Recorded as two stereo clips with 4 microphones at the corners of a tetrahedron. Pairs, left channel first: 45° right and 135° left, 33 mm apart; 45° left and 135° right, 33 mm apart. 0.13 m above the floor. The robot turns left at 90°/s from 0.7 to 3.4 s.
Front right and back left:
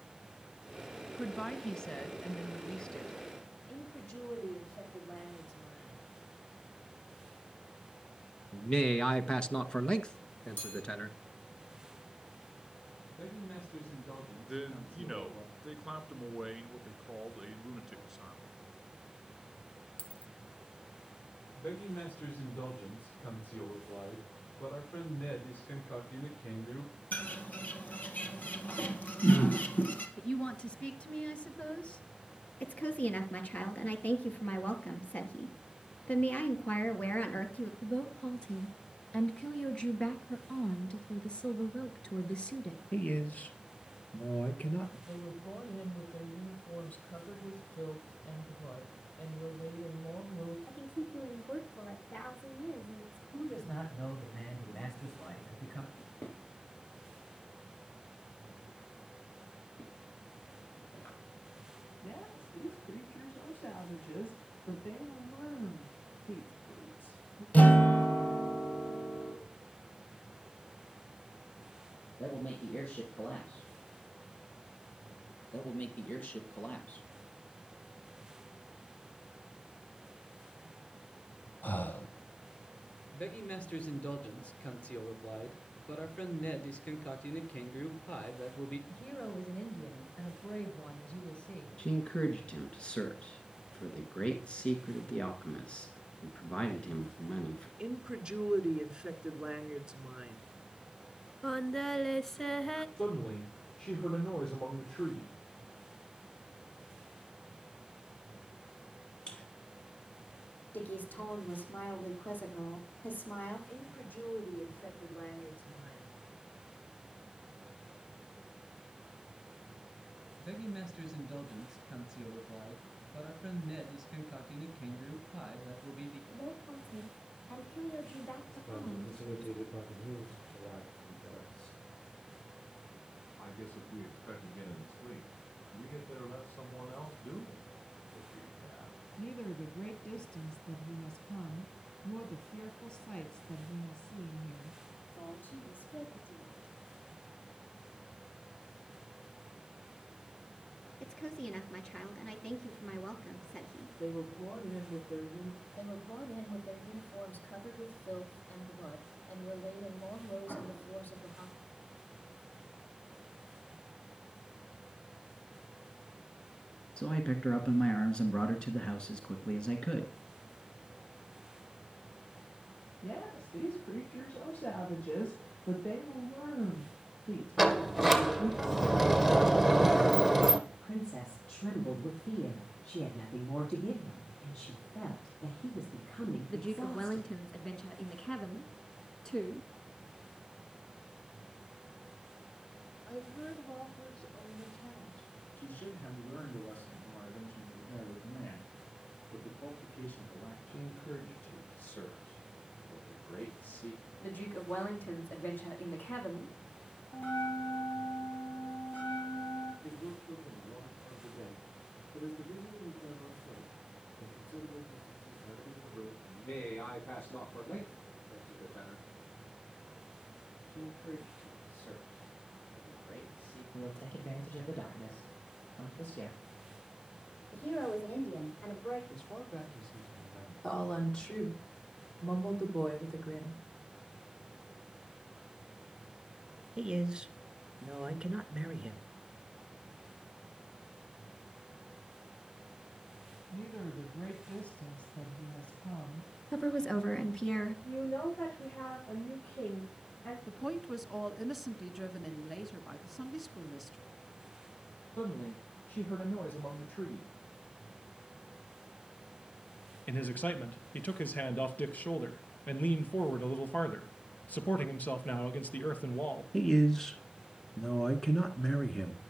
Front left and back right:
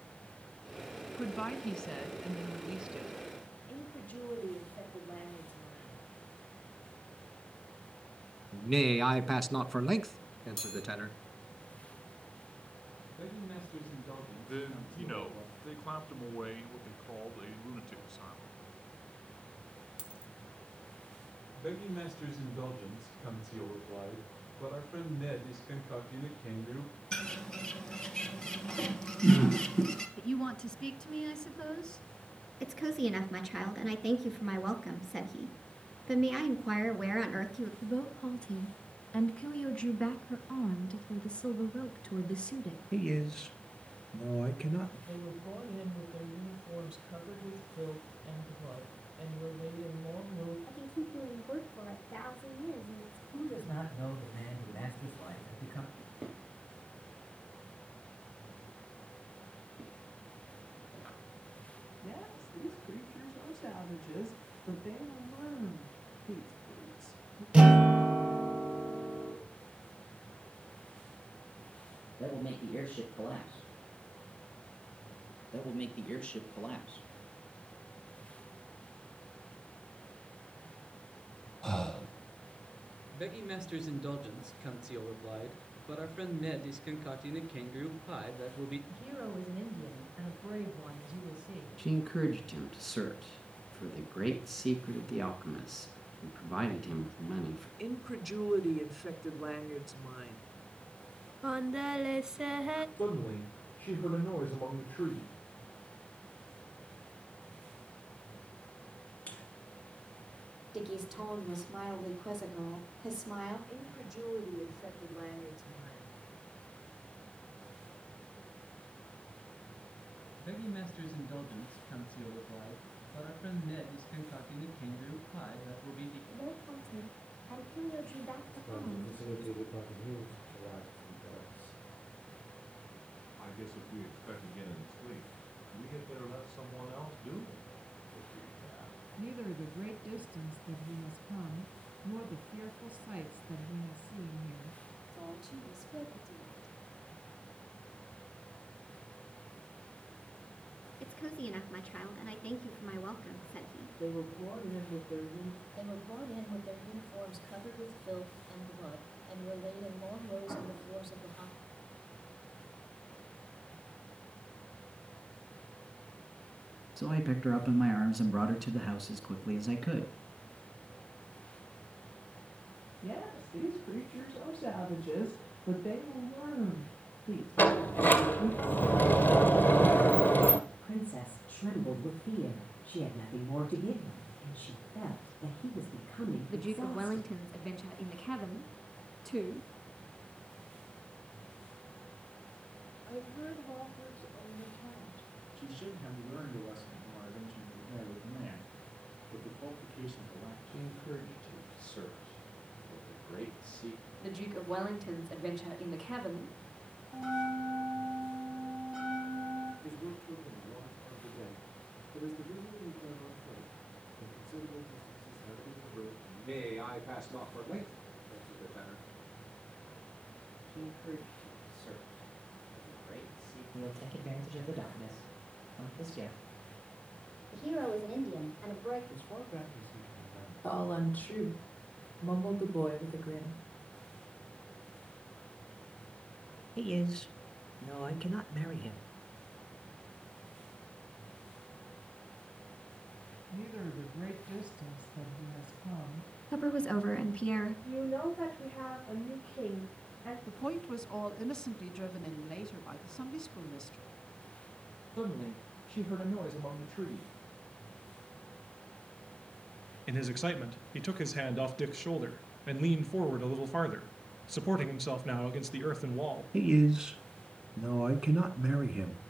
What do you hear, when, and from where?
1.2 s a woman speaking: 60° left, 1.4 m; by 3.1 s 115° right, 1.4 m
3.7 s a woman speaking: 5° left, 4.5 m
8.5 s a man speaking: 35° right, 1.2 m
10.6 s a chime: 35° right, 5 m
13.1 s a man speaking: 15° right, 6 m
14.4 s a man speaking: 85° left, 1.5 m
20.0 s a dropped coin: 75° right, 1.2 m
21.6 s a man speaking: 55° right, 9 m
27.1 s a bird: 20° right, 2 m
30.2 s a woman speaking: 10° right, 1.8 m
32.6 s a woman speaking: 45° right, 2.5 m
37.8 s a woman speaking: straight ahead, 1.6 m
42.9 s a man speaking: 25° right, 2.5 m
45.1 s a woman speaking: 70° right, 4 m
50.7 s a woman speaking: 5° right, 7 m
53.3 s a man speaking: 20° left, 6 m
56.0 s a drawer: 75° right, 7 m
62.0 s a woman speaking: 30° right, 9.5 m
67.5 s a guitar: 75° right, 3.5 m
72.2 s a man speaking: 5° right, 4 m
75.5 s a man speaking: 10° right, 3.5 m
81.6 s breathing: 30° right, 0.9 m
83.1 s a man speaking: 70° right, 2.5 m
88.9 s a woman speaking: 85° right, 2 m
91.8 s a man speaking: 35° right, 1.7 m
97.8 s a woman speaking: 140° left, 1.4 m
101.4 s singing: 105° right, 0.7 m
103.0 s a man speaking: 15° left, 3.5 m
109.3 s a buzzer: 10° left, 3 m
110.7 s a woman speaking: 50° right, 6 m
113.7 s a woman speaking: 55° right, 8 m
120.4 s a man speaking: 55° left, 2 m
126.3 s a woman speaking: 20° right, 8 m
128.5 s a man speaking: 15° left, 5.5 m
133.4 s a man speaking: 30° right, 4 m
139.2 s a woman speaking: 95° right, 2 m
145.1 s a woman speaking: 50° right, 6.5 m
151.0 s a woman speaking: 15° left, 2 m
154.0 s a woman speaking: 5° left, 6 m
155.8 s a woman speaking: 50° right, 4 m
160.5 s an explosion: 15° left, 6.5 m
167.0 s a man speaking: 45° right, 1.6 m
173.0 s a woman speaking: 10° right, 4 m
177.6 s a sliding door: 45° left, 1.6 m
180.7 s a woman speaking: straight ahead, 4.5 m
186.5 s a woman speaking: 20° right, 1.5 m
193.1 s a woman speaking: 10° left, 4.5 m
195.6 s a man speaking: 50° right, 5 m
200.7 s a man speaking: 10° right, 6 m
204.2 s a woman speaking: 50° right, 4.5 m
207.1 s a bell: 60° right, 4.5 m
209.8 s a man speaking: 45° right, 9 m
216.3 s a man speaking: 40° right, 9 m
220.7 s a man speaking: 35° right, 9.5 m
223.7 s a man speaking: 35° right, 3.5 m
227.5 s a woman speaking: 65° right, 6 m
229.1 s a man speaking: 10° left, 4.5 m
230.6 s a woman speaking: 10° left, 5.5 m
236.8 s a man speaking: 95° left, 1.2 m
243.5 s a woman speaking: 85° right, 2.5 m
246.5 s a woman speaking: 15° left, 1.7 m
247.8 s a woman speaking: 25° right, 7 m
250.5 s a woman speaking: 50° left, 1.3 m
255.2 s a man speaking: 25° right, 4 m
260.1 s a man speaking: 35° right, 2 m
266.5 s a man speaking: 90° right, 1.2 m